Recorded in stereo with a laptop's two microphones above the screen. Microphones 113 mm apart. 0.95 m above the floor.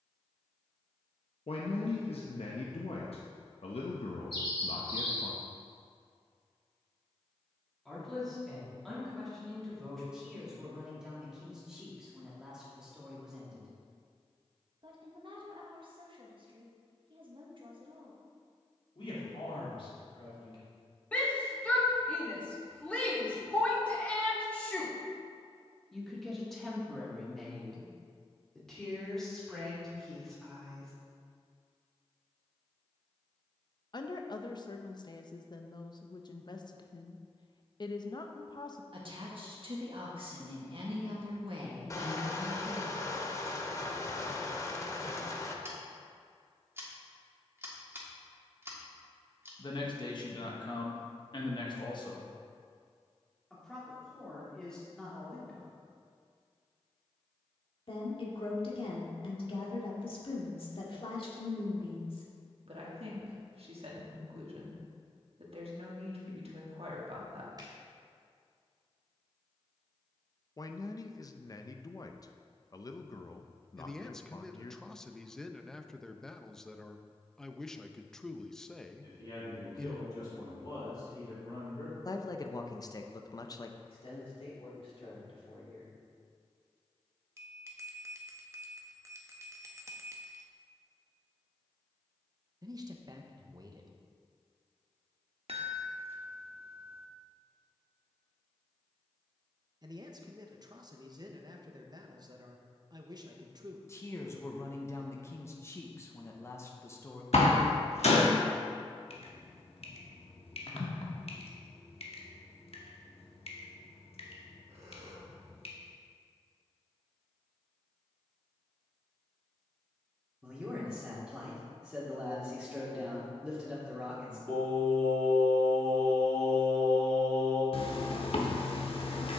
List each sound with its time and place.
1.5 s a man speaking: 70° left (ahead or behind), 0.7 m
4.3 s a bird: 50° left (ahead or behind), 1.5 m
7.8 s a man speaking: 5° left (ahead or behind), 2.5 m
10.1 s a man speaking: 5° right (ahead or behind), 1.8 m
14.8 s a woman speaking: 50° right (ahead or behind), 1.3 m
18.9 s a man speaking: 55° left (ahead or behind), 3 m
21.1 s a shout: 15° left (ahead or behind), 2 m
25.9 s a woman speaking: 5° left (ahead or behind), 2.5 m
28.6 s a woman speaking: 5° left (ahead or behind), 2 m
33.9 s a woman speaking: 45° left (ahead or behind), 0.5 m
38.9 s a woman speaking: 55° right (ahead or behind), 1.6 m
41.9 s crushing: 30° left (ahead or behind), 0.7 m
45.6 s scissors: 20° right (ahead or behind), 1.8 m
49.6 s a man speaking: 45° left (ahead or behind), 1.1 m
53.5 s a man speaking: 5° left (ahead or behind), 1.8 m
57.9 s a woman speaking: 55° left (ahead or behind), 1.9 m
62.6 s a woman speaking: 65° right (ahead or behind), 1.7 m
67.6 s a finger snap: 40° right (ahead or behind), 2.5 m
70.6 s a man speaking: 35° left (ahead or behind), 0.5 m
73.8 s a man speaking: 5° left (ahead or behind), 0.6 m
79.0 s a man speaking: 40° left (ahead or behind), 3 m
82.0 s a man speaking: 35° left (ahead or behind), 0.6 m
83.8 s a man speaking: 60° left (ahead or behind), 2.5 m
87.4 s a bell: 25° right (ahead or behind), 0.9 m
92.6 s a man speaking: 35° right (ahead or behind), 0.8 m
95.5 s a chime: 65° right (ahead or behind), 0.8 m
99.8 s a man speaking: 40° right (ahead or behind), 0.8 m
103.9 s a man speaking: 25° left (ahead or behind), 0.8 m
107.3 s a door slam: 85° left, 1.2 m
109.1 s dripping: 65° left (ahead or behind), 0.9 m
114.7 s breathing: 75° right (ahead or behind), 1.8 m
120.4 s a man speaking: 5° right (ahead or behind), 1.9 m
124.5 s singing: 15° left (ahead or behind), 3 m
127.7 s a zipper: 60° left (ahead or behind), 0.8 m